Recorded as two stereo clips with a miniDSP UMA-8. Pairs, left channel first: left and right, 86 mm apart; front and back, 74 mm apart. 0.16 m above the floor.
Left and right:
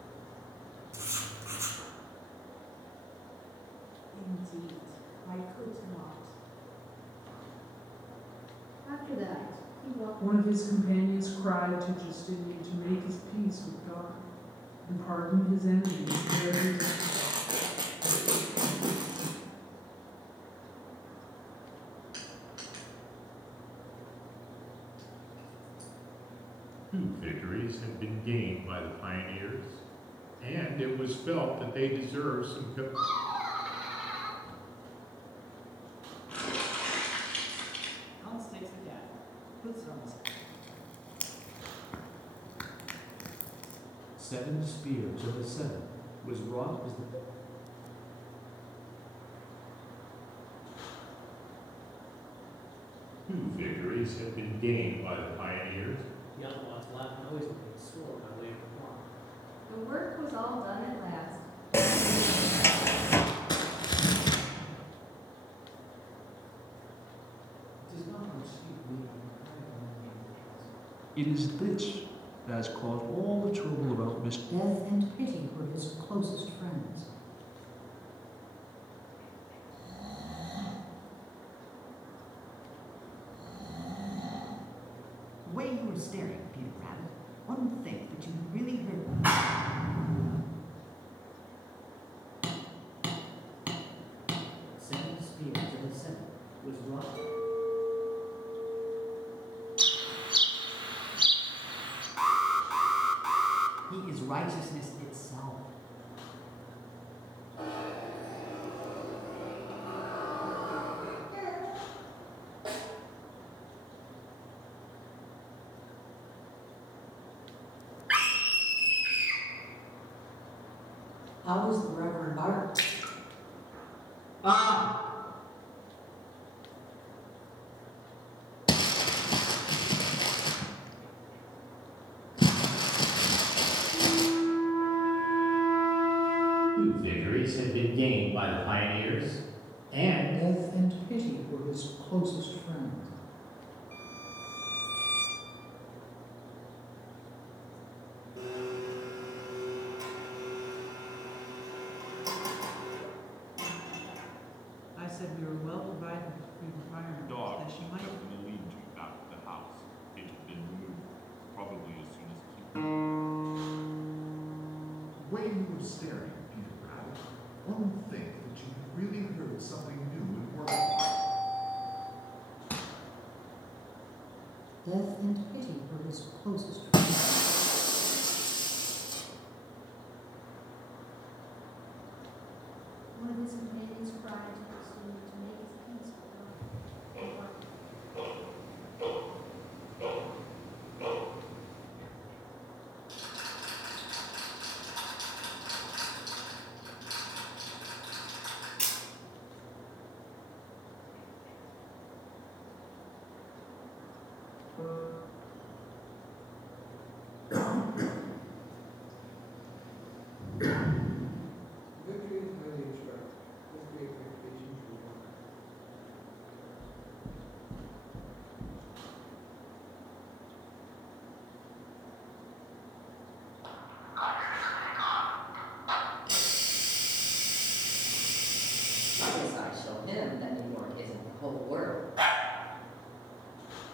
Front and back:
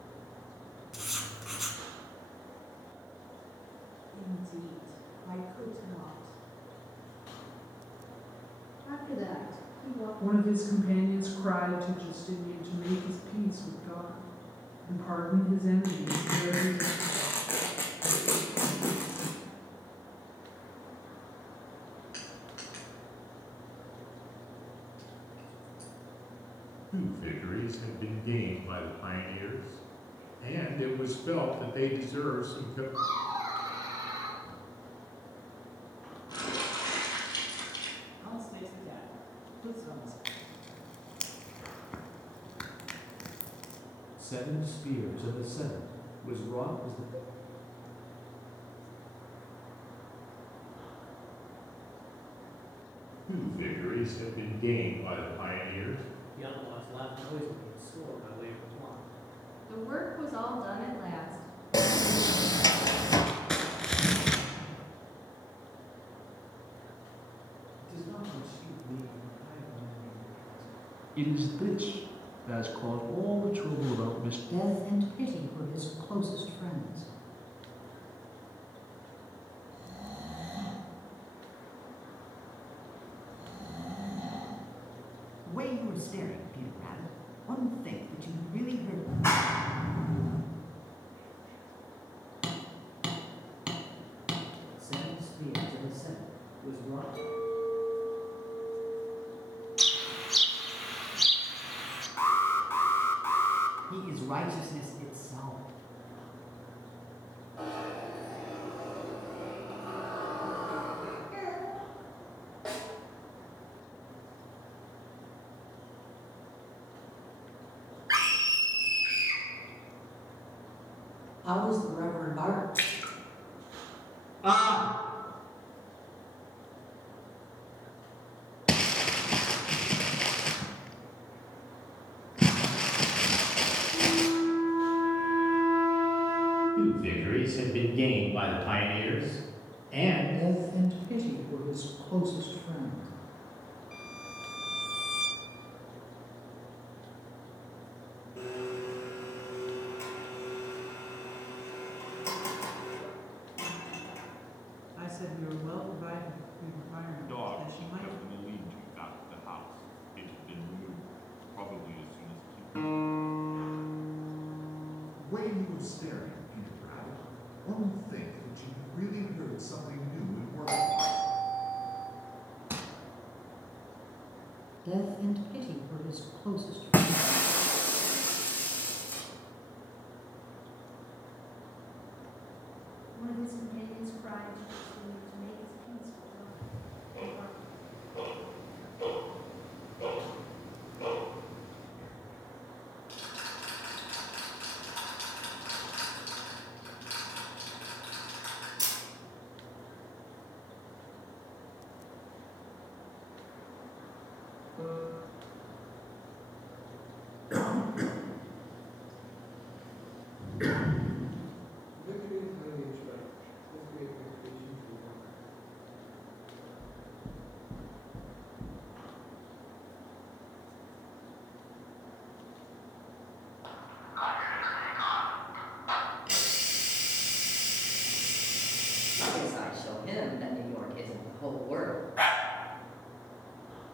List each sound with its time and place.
0.9 s writing: 95° right, 1.3 m
4.1 s a woman speaking: 140° left, 2.0 m
8.8 s a woman speaking: 30° right, 1.8 m
10.2 s a woman speaking: 60° left, 2.5 m
15.8 s tearing paper: 60° right, 1.4 m
22.1 s crushing: 50° right, 4 m
26.9 s a man speaking: 25° right, 1.5 m
32.9 s laughter: 170° right, 2 m
34.5 s crumpling: 15° left, 2.5 m
38.2 s a man speaking: 175° right, 1.9 m
40.2 s tearing paper: 50° left, 0.7 m
44.2 s a man speaking: 15° left, 1.1 m
47.1 s a cowbell: 125° left, 3 m
53.3 s a man speaking: 35° right, 3.5 m
56.4 s a man speaking: 125° left, 2.5 m
59.7 s a woman speaking: 90° right, 1.6 m
61.7 s a sliding door: 30° left, 0.5 m
63.3 s crumpling: 80° left, 0.7 m
67.8 s a man speaking: 105° left, 3 m
71.2 s a man speaking: 170° left, 1.0 m
74.5 s a woman speaking: 45° right, 1.6 m
79.7 s snoring: 110° right, 2.5 m
85.5 s a man speaking: 35° right, 1.1 m
89.1 s a clap: 30° right, 1.7 m
92.4 s hammering: 125° right, 1.2 m
94.8 s a man speaking: straight behind, 1.6 m
97.2 s a clink: 35° right, 4 m
99.8 s a bird: 90° right, 0.9 m
102.2 s an alarm: 5° right, 0.8 m
103.9 s a man speaking: 155° left, 1.2 m
107.6 s a zipper: 90° left, 3 m
111.3 s a child speaking: 70° left, 2 m
112.7 s a snare drum: 80° right, 4 m
118.1 s a scream: 160° right, 1.8 m
121.4 s a woman speaking: 95° left, 4 m
122.8 s a splash: 60° left, 1.0 m
124.4 s a scream: 90° left, 3 m
128.7 s crumpling: 80° left, 0.8 m
133.9 s a flute: 105° left, 4 m
136.8 s a man speaking: 75° right, 3 m
140.3 s a woman speaking: 140° left, 2.5 m
143.9 s a violin: 105° left, 0.9 m
148.4 s a blender: 50° right, 1.5 m
155.0 s a woman speaking: 165° left, 1.6 m
157.2 s a man speaking: 15° left, 1.1 m
162.8 s a guitar: 45° left, 1.4 m
165.2 s a man speaking: 25° left, 2.5 m
170.7 s a doorbell: 25° left, 1.9 m
172.7 s crumpling: 145° left, 0.8 m
174.8 s a woman speaking: 115° right, 1.5 m
176.9 s breaking glass: 65° left, 0.9 m
183.2 s a woman speaking: 60° right, 3.5 m
186.5 s ticking: 35° right, 2.5 m
191.9 s ticking: 60° right, 4 m
198.8 s a camera shutter: 165° left, 3 m
204.8 s a piano: 120° left, 0.6 m
207.5 s a cough: 100° left, 1.9 m
212.0 s a man speaking: 135° left, 4 m
216.8 s knocking: 110° right, 2.5 m
223.6 s a man speaking: 50° right, 3.5 m
226.3 s a hiss: 105° right, 2.5 m
229.2 s a woman speaking: 70° right, 3 m
232.2 s a dog barking: 65° right, 2 m